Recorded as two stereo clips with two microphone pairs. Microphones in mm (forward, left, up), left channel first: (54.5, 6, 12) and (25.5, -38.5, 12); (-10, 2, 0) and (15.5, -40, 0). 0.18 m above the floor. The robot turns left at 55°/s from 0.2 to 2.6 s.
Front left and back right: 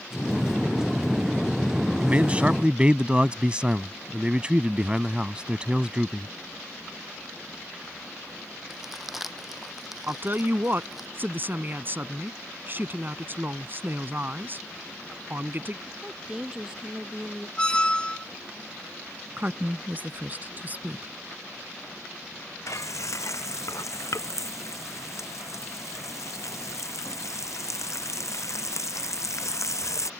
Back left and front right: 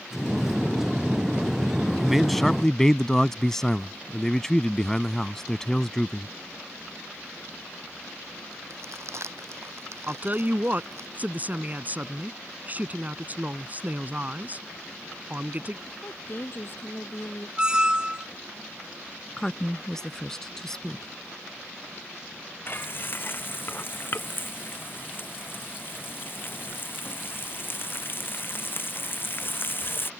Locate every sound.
2.0 s a man speaking: 135° right; by 6.3 s 170° right
8.7 s crumpling: 35° right
10.1 s a woman speaking: 95° right
15.9 s a woman speaking: 160° left
17.6 s a squeak: straight ahead
19.4 s a woman speaking: 165° right
22.7 s frying: 75° left